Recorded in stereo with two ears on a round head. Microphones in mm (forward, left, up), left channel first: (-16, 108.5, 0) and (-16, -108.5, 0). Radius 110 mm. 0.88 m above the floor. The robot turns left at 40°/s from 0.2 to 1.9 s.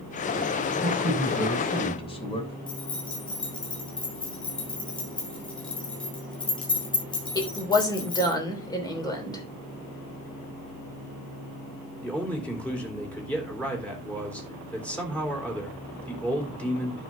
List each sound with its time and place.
0.8 s a man speaking: 160° right, 3 m; by 2.6 s 155° left, 3 m
2.7 s keys jangling: 20° left (ahead or behind), 6.5 m
7.3 s a woman speaking: 15° left (ahead or behind), 3.5 m
12.0 s a man speaking: 5° left (ahead or behind), 3.5 m